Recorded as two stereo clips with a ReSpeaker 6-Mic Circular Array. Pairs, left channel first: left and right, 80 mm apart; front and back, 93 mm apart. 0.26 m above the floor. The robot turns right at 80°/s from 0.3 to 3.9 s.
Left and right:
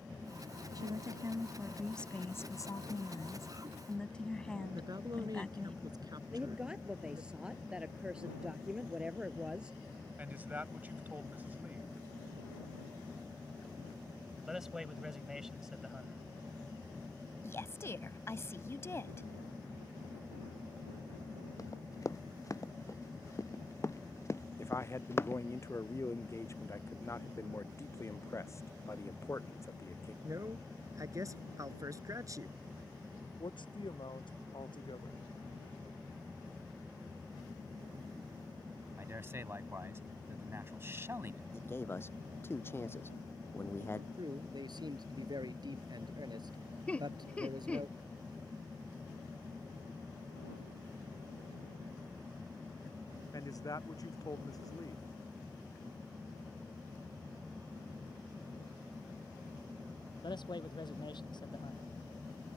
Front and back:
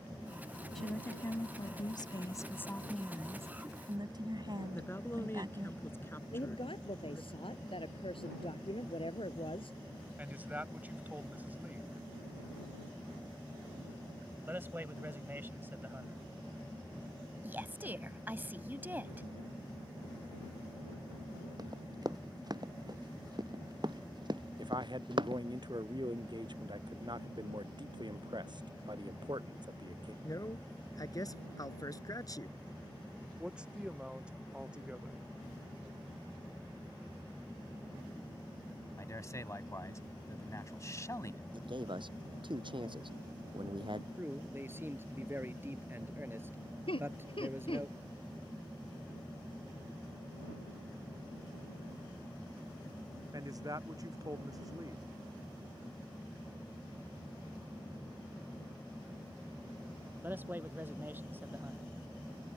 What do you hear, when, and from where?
0.8 s a woman speaking: 85° right; by 5.8 s 165° left
4.8 s a woman speaking: 65° right
6.3 s a woman speaking: 10° right
10.2 s a man speaking: 130° right
14.5 s a man speaking: 165° right
17.4 s a woman speaking: 120° left
21.6 s running footsteps: 135° left; by 25.4 s 150° left
24.6 s a man speaking: 145° left
30.2 s a man speaking: 45° right
33.4 s a man speaking: 100° left
39.0 s a man speaking: 45° right
41.5 s a man speaking: 150° left
44.2 s a man speaking: 115° right
46.9 s laughter: 15° left
53.3 s a man speaking: 130° left
60.2 s a man speaking: 110° left